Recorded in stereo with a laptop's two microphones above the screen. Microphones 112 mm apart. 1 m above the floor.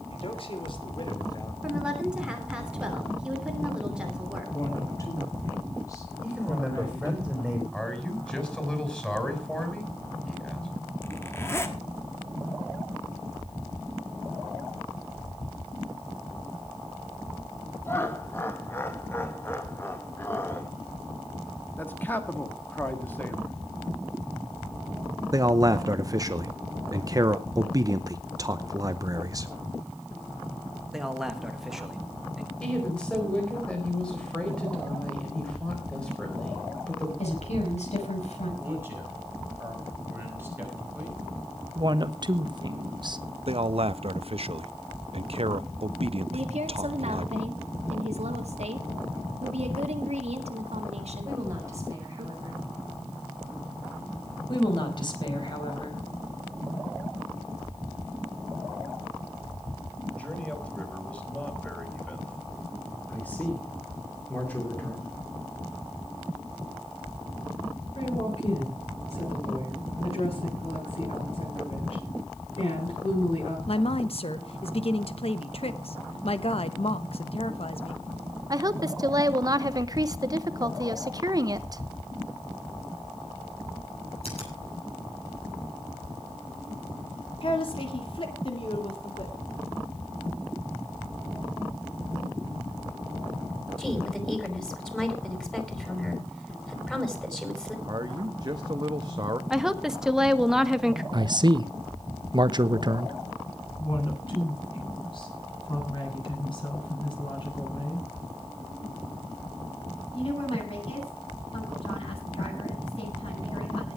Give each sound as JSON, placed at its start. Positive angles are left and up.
{"t": 0.1, "sound": "a man speaking", "side_deg": 60, "distance_m": 3.5}
{"t": 1.6, "sound": "a woman speaking", "side_deg": -10, "distance_m": 3.0}
{"t": 4.5, "sound": "a woman speaking", "side_deg": 30, "distance_m": 2.5}
{"t": 6.2, "sound": "a man speaking", "side_deg": 0, "distance_m": 4.0}
{"t": 7.7, "sound": "a man speaking", "side_deg": 10, "distance_m": 5.5}
{"t": 11.0, "sound": "a zipper", "side_deg": 25, "distance_m": 1.3}
{"t": 17.9, "sound": "laughter", "side_deg": 20, "distance_m": 1.2}
{"t": 21.8, "sound": "a man speaking", "side_deg": 15, "distance_m": 1.4}
{"t": 25.3, "sound": "a man speaking", "side_deg": -30, "distance_m": 0.6}
{"t": 30.9, "sound": "a man speaking", "side_deg": -5, "distance_m": 1.5}
{"t": 32.6, "sound": "a woman speaking", "side_deg": 10, "distance_m": 4.5}
{"t": 37.2, "sound": "a woman speaking", "side_deg": 80, "distance_m": 5.0}
{"t": 38.6, "sound": "a man speaking", "side_deg": -20, "distance_m": 4.5}
{"t": 41.8, "sound": "a woman speaking", "side_deg": -40, "distance_m": 1.2}
{"t": 43.5, "sound": "a man speaking", "side_deg": -60, "distance_m": 0.6}
{"t": 46.3, "sound": "a woman speaking", "side_deg": -75, "distance_m": 1.7}
{"t": 51.2, "sound": "a woman speaking", "side_deg": -30, "distance_m": 5.0}
{"t": 54.5, "sound": "a woman speaking", "side_deg": 45, "distance_m": 4.5}
{"t": 60.1, "sound": "a man speaking", "side_deg": 10, "distance_m": 4.5}
{"t": 63.1, "sound": "a man speaking", "side_deg": 15, "distance_m": 2.0}
{"t": 68.0, "sound": "a woman speaking", "side_deg": 55, "distance_m": 10.0}
{"t": 73.7, "sound": "a woman speaking", "side_deg": 60, "distance_m": 1.1}
{"t": 78.5, "sound": "a woman speaking", "side_deg": -35, "distance_m": 0.9}
{"t": 84.2, "sound": "a finger snap", "side_deg": 65, "distance_m": 9.0}
{"t": 87.4, "sound": "a woman speaking", "side_deg": 55, "distance_m": 2.5}
{"t": 93.8, "sound": "a woman speaking", "side_deg": 5, "distance_m": 4.5}
{"t": 97.8, "sound": "a man speaking", "side_deg": -35, "distance_m": 1.0}
{"t": 99.5, "sound": "a woman speaking", "side_deg": -5, "distance_m": 1.3}
{"t": 101.1, "sound": "a man speaking", "side_deg": -40, "distance_m": 0.9}
{"t": 103.8, "sound": "a woman speaking", "side_deg": 45, "distance_m": 8.5}
{"t": 110.1, "sound": "a woman speaking", "side_deg": 50, "distance_m": 9.5}